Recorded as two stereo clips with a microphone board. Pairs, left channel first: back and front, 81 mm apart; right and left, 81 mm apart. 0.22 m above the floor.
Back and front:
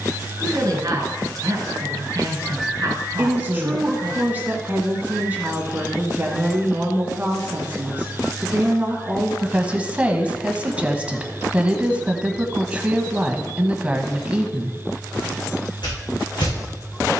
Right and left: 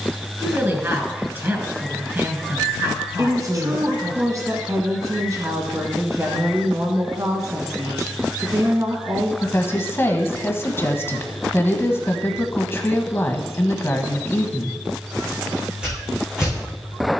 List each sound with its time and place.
0.4 s a woman speaking: 30° left, 3 m
3.2 s a woman speaking: 60° left, 2.5 m
9.4 s a woman speaking: 60° right, 1.2 m
15.8 s a whoosh: 170° left, 4.5 m